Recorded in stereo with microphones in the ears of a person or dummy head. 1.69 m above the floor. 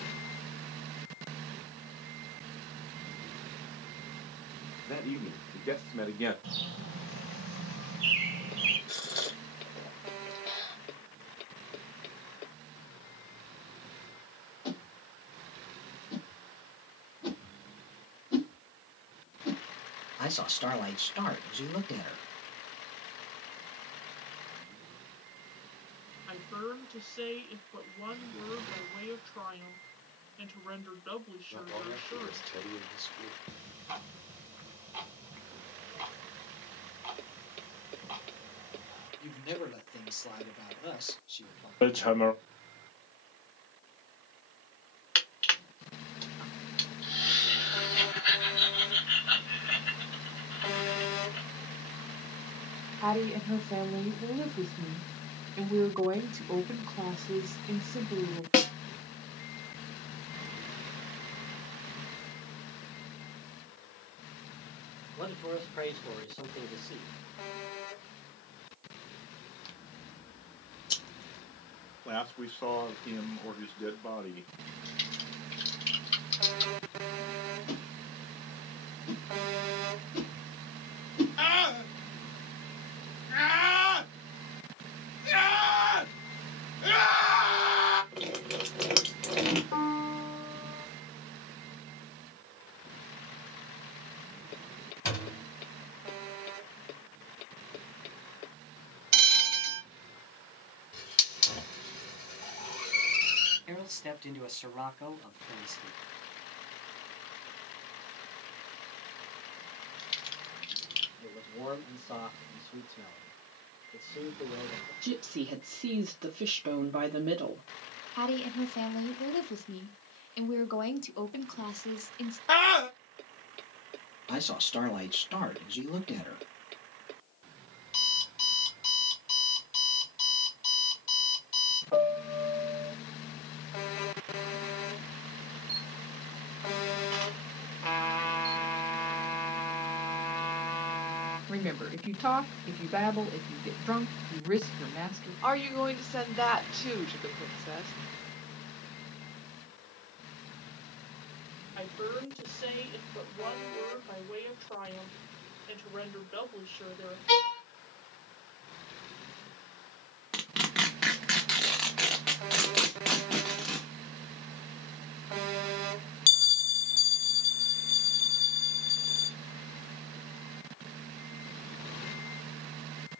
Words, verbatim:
That evening, the guests met again. I saw Starlight start as he looked at her. I burn to say if but one word by way of triumph, and to render doubly sure your assurance. Teddy in his school. You've never let things slide about us, she replied. Sledgehammer. Hattie and her family will live with me, and we're going to open classes in simple little... What a tourist prays for is something to see. Last we saw of him or his dead body. Ah! Ah! Ah! Ah! Harold stepped into a Sirocco of Felicity. It was warm and soft and sweet-smelling. It soothed away the... Gypsy had seized the fishbone by the middle. Hattie and her family will live with me, and we're going to open classes in... Ah! I saw Starlight start as he looked at her. Remember, if you talk, if you babble, if you get drunk, you risk your master. Are you going to send that, too, to the princess? I burn to say if but one word by way of triumph, and to render doubly sure there...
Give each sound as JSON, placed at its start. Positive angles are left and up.
{"t": 4.9, "sound": "a man speaking", "side_deg": 15, "distance_m": 0.8}
{"t": 6.4, "sound": "a bird", "side_deg": -55, "distance_m": 1.0}
{"t": 8.9, "sound": "a gasp", "side_deg": 15, "distance_m": 1.0}
{"t": 14.7, "sound": "a whoosh", "side_deg": 20, "distance_m": 1.3}
{"t": 20.2, "sound": "a man speaking", "side_deg": 40, "distance_m": 1.0}
{"t": 26.3, "sound": "a woman speaking", "side_deg": 0, "distance_m": 1.7}
{"t": 31.5, "sound": "a man speaking", "side_deg": 30, "distance_m": 2.0}
{"t": 33.5, "sound": "ticking", "side_deg": -15, "distance_m": 0.8}
{"t": 39.2, "sound": "a man speaking", "side_deg": 25, "distance_m": 1.3}
{"t": 41.8, "sound": "hammering", "side_deg": 30, "distance_m": 0.6}
{"t": 45.1, "sound": "crushing", "side_deg": 10, "distance_m": 1.1}
{"t": 47.0, "sound": "laughter", "side_deg": 40, "distance_m": 2.5}
{"t": 53.0, "sound": "a woman speaking", "side_deg": -10, "distance_m": 0.6}
{"t": 58.5, "sound": "a snare drum", "side_deg": 40, "distance_m": 0.9}
{"t": 65.2, "sound": "a man speaking", "side_deg": 20, "distance_m": 0.9}
{"t": 69.6, "sound": "scissors", "side_deg": 20, "distance_m": 0.7}
{"t": 72.0, "sound": "a man speaking", "side_deg": 15, "distance_m": 0.7}
{"t": 74.7, "sound": "a crack", "side_deg": 25, "distance_m": 2.5}
{"t": 77.7, "sound": "a whoosh", "side_deg": 45, "distance_m": 1.7}
{"t": 81.4, "sound": "a scream", "side_deg": 65, "distance_m": 1.3}
{"t": 88.1, "sound": "dripping", "side_deg": -5, "distance_m": 1.0}
{"t": 89.7, "sound": "a piano", "side_deg": 75, "distance_m": 1.0}
{"t": 95.0, "sound": "a thud", "side_deg": 15, "distance_m": 2.5}
{"t": 99.1, "sound": "a bell", "side_deg": -60, "distance_m": 0.7}
{"t": 100.9, "sound": "a hiss", "side_deg": 35, "distance_m": 2.5}
{"t": 103.7, "sound": "a man speaking", "side_deg": 0, "distance_m": 1.4}
{"t": 109.8, "sound": "a crack", "side_deg": 25, "distance_m": 0.6}
{"t": 111.2, "sound": "a man speaking", "side_deg": 10, "distance_m": 1.7}
{"t": 115.0, "sound": "a woman speaking", "side_deg": -40, "distance_m": 0.5}
{"t": 118.2, "sound": "a woman speaking", "side_deg": 70, "distance_m": 0.8}
{"t": 122.5, "sound": "a scream", "side_deg": 60, "distance_m": 0.7}
{"t": 124.3, "sound": "a man speaking", "side_deg": 35, "distance_m": 1.1}
{"t": 127.8, "sound": "an alarm clock", "side_deg": 40, "distance_m": 3.0}
{"t": 131.9, "sound": "a piano", "side_deg": 0, "distance_m": 1.4}
{"t": 135.7, "sound": "a camera shutter", "side_deg": -35, "distance_m": 0.9}
{"t": 137.8, "sound": "a trumpet", "side_deg": 10, "distance_m": 1.2}
{"t": 141.5, "sound": "a woman speaking", "side_deg": -5, "distance_m": 0.9}
{"t": 145.4, "sound": "a woman speaking", "side_deg": 0, "distance_m": 0.7}
{"t": 151.8, "sound": "a woman speaking", "side_deg": 40, "distance_m": 2.5}
{"t": 157.3, "sound": "a violin", "side_deg": 60, "distance_m": 1.5}
{"t": 160.3, "sound": "tearing paper", "side_deg": 5, "distance_m": 0.6}
{"t": 166.3, "sound": "a bell", "side_deg": 70, "distance_m": 0.6}